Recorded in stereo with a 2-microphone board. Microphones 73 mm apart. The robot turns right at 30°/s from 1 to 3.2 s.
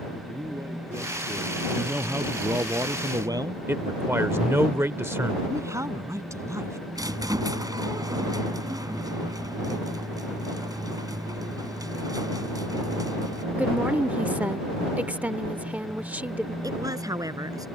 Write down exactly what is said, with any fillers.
You know how to draw water from a well? It requires no great discernment. How right to life. Good morning, he said, extending his hand, which she didn't. It was, however,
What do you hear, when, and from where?
0.1 s a man speaking: 40° right (ahead or behind); by 1.6 s 60° right (ahead or behind)
1.7 s a man speaking: 165° right; by 3.6 s 120° right
3.7 s a man speaking: 35° right (ahead or behind)
5.5 s a man speaking: 45° right (ahead or behind)
7.0 s a squeak: 65° right (ahead or behind)
13.6 s a woman speaking: 20° right (ahead or behind)
16.6 s a woman speaking: 60° right (ahead or behind)